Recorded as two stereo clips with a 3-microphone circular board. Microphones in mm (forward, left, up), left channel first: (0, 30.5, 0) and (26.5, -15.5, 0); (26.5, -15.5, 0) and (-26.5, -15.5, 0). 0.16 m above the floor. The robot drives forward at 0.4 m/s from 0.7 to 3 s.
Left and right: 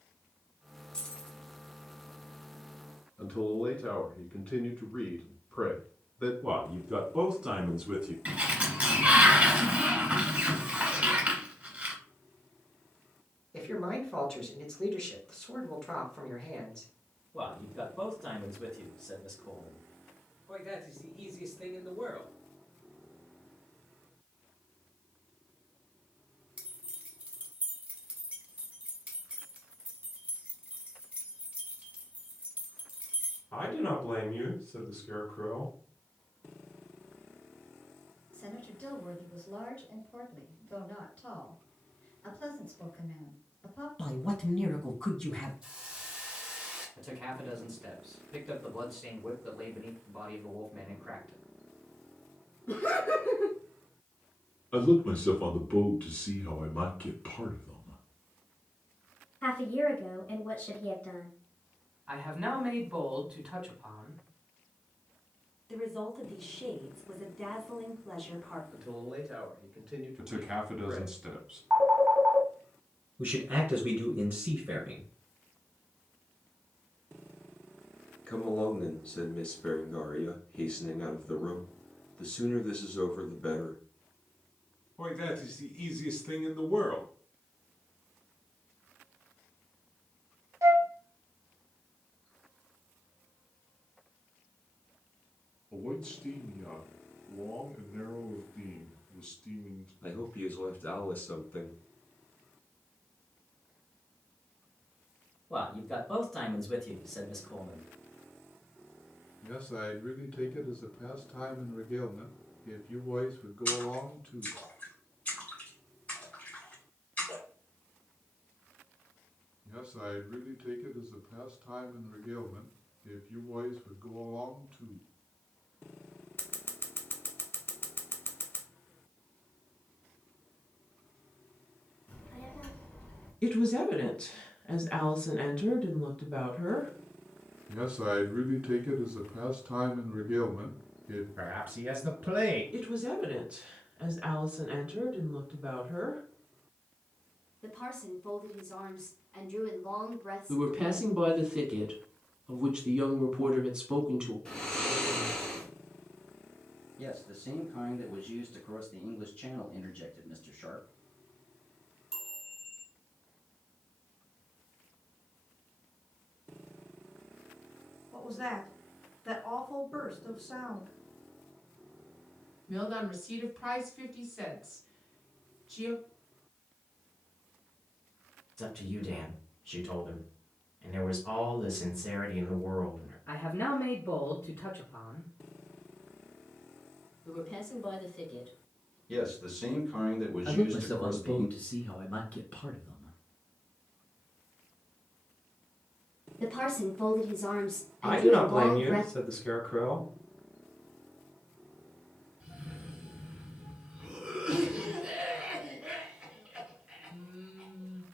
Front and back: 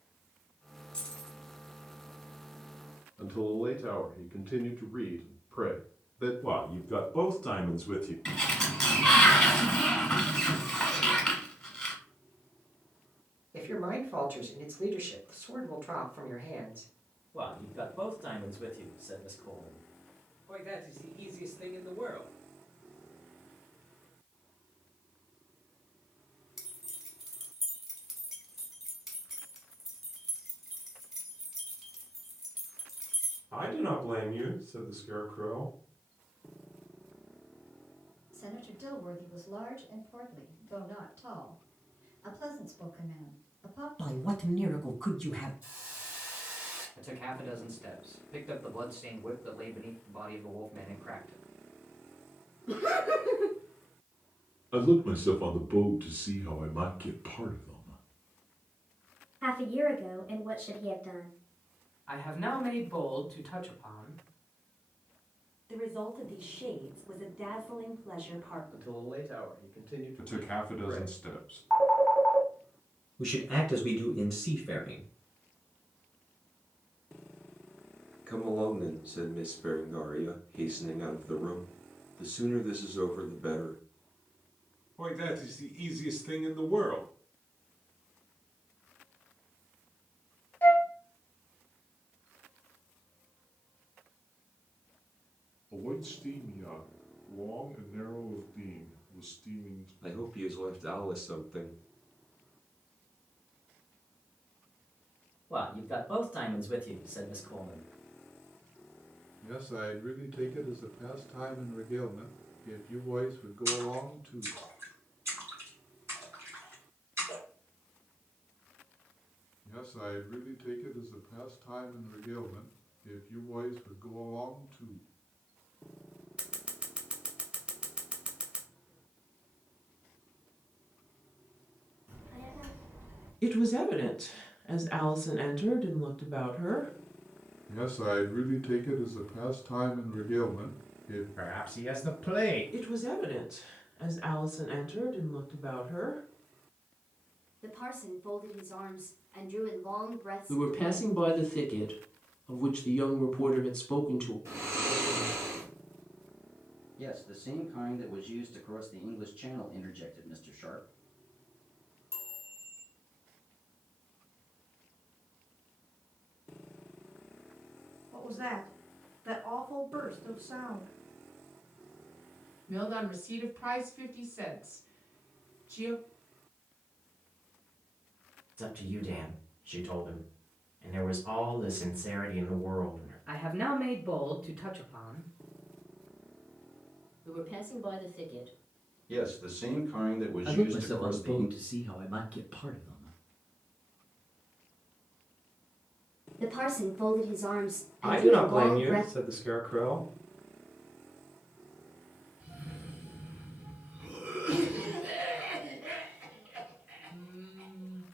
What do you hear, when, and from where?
0.9 s keys jangling: 60° left, 0.9 m; by 1.4 s 80° left, 0.8 m
3.2 s a man speaking: 150° left, 1.2 m
6.4 s a man speaking: 35° right, 1.1 m
8.2 s a sliding door: 75° right, 0.9 m
13.5 s a man speaking: 170° right, 1.5 m
17.3 s a man speaking: straight behind, 1.4 m
20.5 s a man speaking: 155° right, 1.1 m
26.6 s keys jangling: 100° right, 1.0 m
33.5 s a man speaking: 160° left, 1.6 m
38.3 s a woman speaking: 170° left, 2.5 m
44.0 s a man speaking: 70° left, 1.1 m
45.6 s a hiss: 135° right, 1.7 m
47.0 s a man speaking: 150° right, 1.1 m
52.7 s laughter: 130° left, 1.8 m
54.7 s a man speaking: 160° left, 1.7 m
59.4 s a woman speaking: 145° left, 1.7 m
62.1 s a man speaking: 85° right, 1.5 m
65.7 s a woman speaking: 160° right, 1.0 m
68.7 s a man speaking: 140° right, 1.4 m
70.2 s a man speaking: 10° right, 1.0 m
71.7 s a phone ringing: 65° right, 0.9 m
73.2 s a man speaking: 90° right, 1.3 m
78.3 s a man speaking: 150° left, 1.3 m
85.0 s a man speaking: 125° left, 1.4 m
90.6 s a flute: 55° right, 0.6 m
95.7 s a man speaking: 85° left, 1.4 m
100.0 s a man speaking: 115° left, 1.8 m
105.5 s a man speaking: 175° right, 1.5 m
109.4 s a man speaking: 135° left, 1.1 m
113.7 s a splash: 175° left, 2 m
119.7 s a man speaking: 60° right, 1.4 m
126.4 s scissors: 120° left, 0.7 m
132.1 s a child speaking: 165° left, 1.3 m
133.4 s a woman speaking: 80° left, 1.1 m
137.7 s a man speaking: 55° right, 1.0 m
141.4 s a man speaking: 55° right, 1.4 m
142.7 s a woman speaking: 110° right, 1.9 m
147.6 s a woman speaking: 175° left, 1.8 m
150.5 s a woman speaking: 40° right, 1.1 m
154.4 s snoring: 170° right, 1.3 m
157.0 s a man speaking: 135° left, 1.3 m
162.1 s a chime: 145° right, 1.1 m
168.1 s a woman speaking: 160° right, 1.6 m
172.7 s a woman speaking: 155° right, 2.0 m
178.6 s a man speaking: 175° right, 1.2 m
183.3 s a man speaking: 115° left, 2 m
187.2 s a woman speaking: 165° left, 1.2 m
189.1 s a man speaking: 165° right, 1.3 m
190.4 s a man speaking: 140° left, 1.4 m
196.4 s a woman speaking: 135° left, 1.1 m
198.0 s a man speaking: 145° left, 1.0 m
202.4 s a cough: 130° right, 1.7 m